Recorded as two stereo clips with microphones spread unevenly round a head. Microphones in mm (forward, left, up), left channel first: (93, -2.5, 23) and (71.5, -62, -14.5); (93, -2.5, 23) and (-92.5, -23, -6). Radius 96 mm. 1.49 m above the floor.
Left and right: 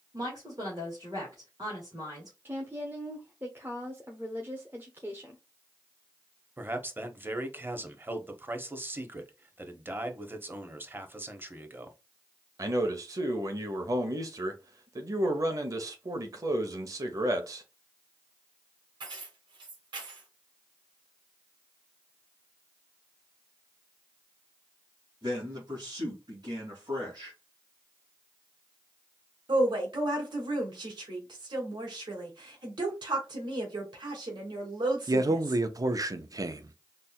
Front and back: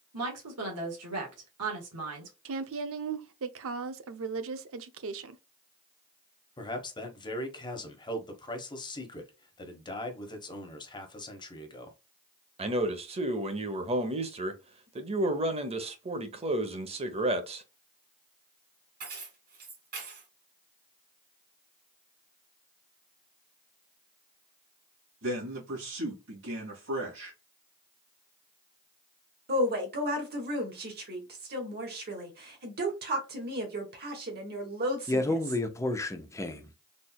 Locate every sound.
0.1 s a woman speaking: 175° left, 1.5 m
2.5 s a woman speaking: 175° right, 0.6 m
6.6 s a man speaking: 65° right, 1.1 m
12.6 s a man speaking: 120° right, 0.9 m
19.0 s keys jangling: 135° right, 2.5 m
25.2 s a man speaking: 150° right, 2 m
29.5 s a woman speaking: 135° right, 1.8 m
35.1 s a man speaking: 65° right, 0.8 m